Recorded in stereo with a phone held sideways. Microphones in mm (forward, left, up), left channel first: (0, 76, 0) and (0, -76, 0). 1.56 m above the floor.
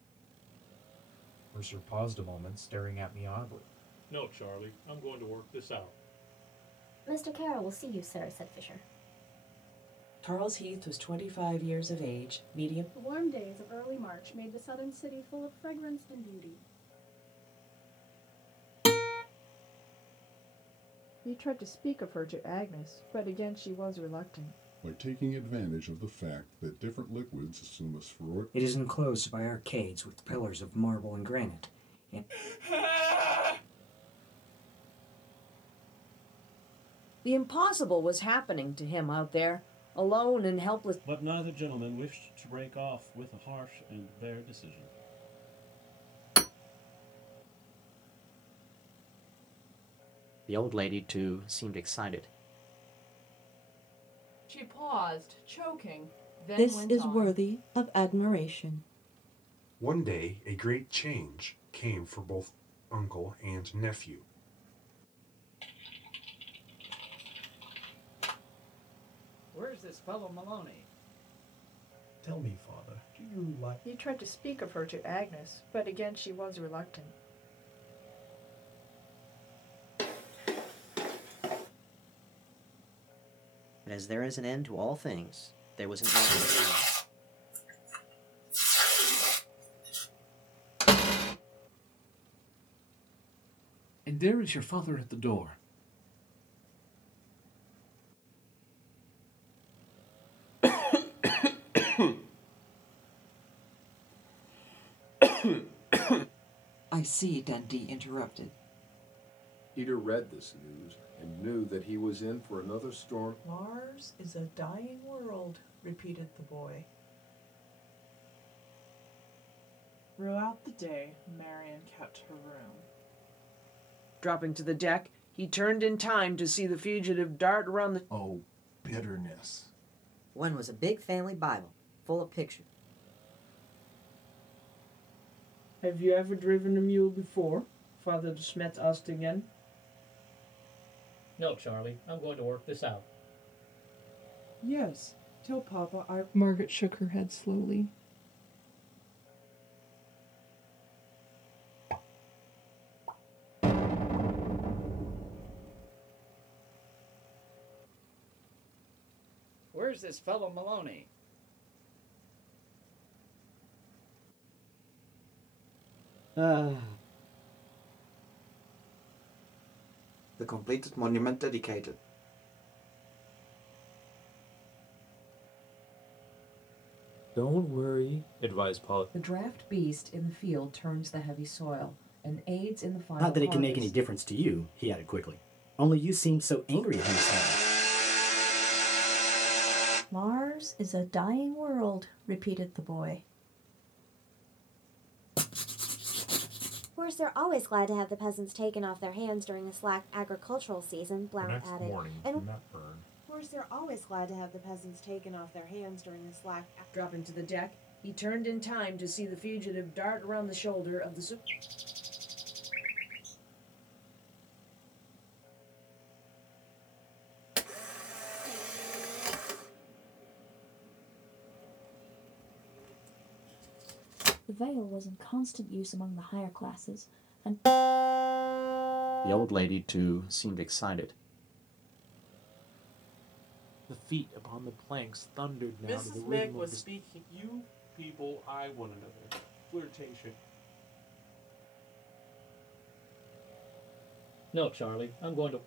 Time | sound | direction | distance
1.5 | a man speaking | 55° left (ahead or behind) | 1.7 m
4.1 | a man speaking | 75° left (ahead or behind) | 1.3 m
7.1 | a woman speaking | 20° left (ahead or behind) | 1.7 m
10.2 | a woman speaking | 35° left (ahead or behind) | 1.7 m
12.9 | a woman speaking | 25° left (ahead or behind) | 0.9 m
18.9 | a guitar | 45° left (ahead or behind) | 1.2 m
21.2 | a woman speaking | 25° left (ahead or behind) | 0.6 m
24.8 | a man speaking | 65° right (ahead or behind) | 0.9 m
28.5 | a man speaking | 45° left (ahead or behind) | 1.0 m
32.3 | a gasp | 60° left (ahead or behind) | 2.0 m
37.2 | a woman speaking | 35° left (ahead or behind) | 0.6 m
41.0 | a man speaking | 75° right (ahead or behind) | 1.0 m
46.4 | hammering | 20° left (ahead or behind) | 1.4 m
50.5 | a man speaking | 5° right (ahead or behind) | 0.6 m
54.5 | a woman speaking | 75° left (ahead or behind) | 1.4 m
56.6 | a woman speaking | 50° left (ahead or behind) | 0.6 m
59.8 | a man speaking | 30° left (ahead or behind) | 1.6 m
65.6 | typing on a keyboard | 50° left (ahead or behind) | 0.8 m
69.5 | a man speaking | 20° left (ahead or behind) | 1.2 m
72.2 | a man speaking | 60° left (ahead or behind) | 1.8 m
73.8 | a woman speaking | 10° left (ahead or behind) | 1.0 m
80.0 | footsteps | 15° left (ahead or behind) | 1.7 m
83.9 | a man speaking | centre (ahead or behind) | 0.6 m
86.0 | tearing paper | 25° left (ahead or behind) | 1.6 m
90.8 | a door slam | 40° left (ahead or behind) | 1.1 m
94.1 | a man speaking | 70° left (ahead or behind) | 0.8 m
100.6 | a cough | 15° left (ahead or behind) | 0.5 m
106.9 | a woman speaking | 40° left (ahead or behind) | 1.1 m
109.8 | a man speaking | 45° left (ahead or behind) | 1.4 m
113.4 | a woman speaking | 60° left (ahead or behind) | 1.8 m
120.2 | a woman speaking | 40° left (ahead or behind) | 0.8 m
124.2 | a woman speaking | 5° left (ahead or behind) | 0.7 m
128.1 | a man speaking | 20° left (ahead or behind) | 1.3 m
130.3 | a man speaking | 20° right (ahead or behind) | 0.7 m
135.8 | a woman speaking | 70° left (ahead or behind) | 1.9 m
141.4 | a man speaking | 75° left (ahead or behind) | 1.5 m
144.6 | a woman speaking | 70° left (ahead or behind) | 1.4 m
146.3 | a woman speaking | 65° left (ahead or behind) | 0.5 m
151.9 | a pop | 80° right | 0.6 m
153.6 | an explosion | 50° left (ahead or behind) | 1.9 m
159.7 | a man speaking | 65° right (ahead or behind) | 0.7 m
166.4 | laughter | 30° right (ahead or behind) | 0.5 m
170.4 | a man speaking | 20° left (ahead or behind) | 0.9 m
177.4 | a man speaking | 35° left (ahead or behind) | 0.6 m
179.1 | a woman speaking | 30° left (ahead or behind) | 1.7 m
183.2 | a man speaking | 15° left (ahead or behind) | 0.8 m
186.9 | a blender | 50° left (ahead or behind) | 1.2 m
190.1 | a woman speaking | 25° right (ahead or behind) | 0.8 m
195.4 | writing | 35° left (ahead or behind) | 0.7 m
197.0 | a woman speaking | 35° right (ahead or behind) | 0.6 m
201.4 | a man speaking | 65° left (ahead or behind) | 1.9 m
203.3 | a woman speaking | 55° left (ahead or behind) | 1.0 m
206.9 | a woman speaking | 85° left | 1.2 m
211.5 | a bird | 45° left (ahead or behind) | 2 m
217.6 | a camera shutter | 5° right (ahead or behind) | 0.8 m
224.5 | a woman speaking | 45° left (ahead or behind) | 0.6 m
227.7 | a guitar | 25° left (ahead or behind) | 1.2 m
229.2 | a man speaking | 30° left (ahead or behind) | 0.7 m
233.9 | a man speaking | 30° right (ahead or behind) | 0.6 m
235.8 | a woman speaking | 65° left (ahead or behind) | 1.8 m
237.3 | a man speaking | 25° left (ahead or behind) | 1.5 m
239.3 | a drawer | 40° left (ahead or behind) | 1.1 m
244.5 | a man speaking | 40° left (ahead or behind) | 0.6 m